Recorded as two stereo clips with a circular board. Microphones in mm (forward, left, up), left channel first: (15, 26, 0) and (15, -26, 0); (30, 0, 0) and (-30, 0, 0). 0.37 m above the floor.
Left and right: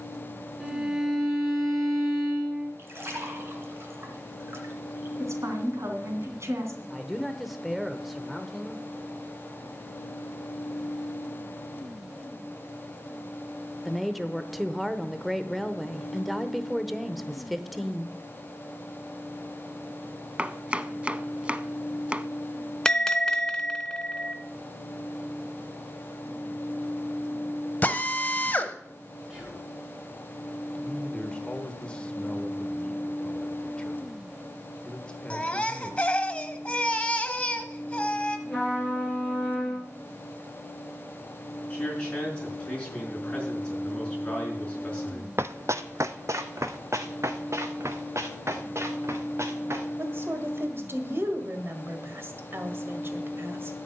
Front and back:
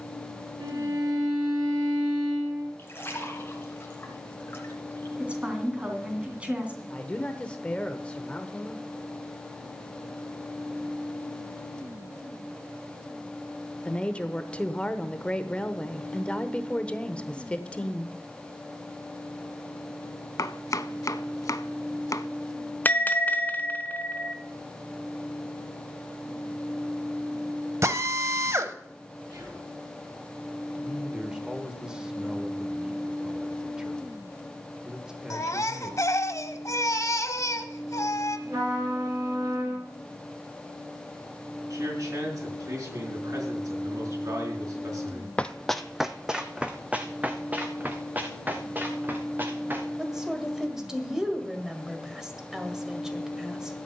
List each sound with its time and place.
0.6 s a violin: straight behind, 2.5 m
2.8 s a splash: 55° right, 2 m
5.2 s a woman speaking: 110° right, 3 m
6.9 s a man speaking: 5° right, 0.9 m
13.8 s a woman speaking: 5° right, 0.8 m
20.4 s chopping: 20° right, 0.5 m
22.9 s a bell: 20° left, 1.0 m
27.8 s a drill: 145° left, 0.9 m
29.3 s whispering: 175° right, 6.5 m
30.8 s a man speaking: 125° left, 1.3 m
35.3 s a baby crying: 25° left, 1.0 m
38.5 s a trumpet: 175° left, 4 m
41.7 s a man speaking: 160° left, 4.5 m
45.4 s running footsteps: 70° right, 0.6 m; by 49.9 s 125° right, 3 m
50.0 s a woman speaking: 100° right, 1.7 m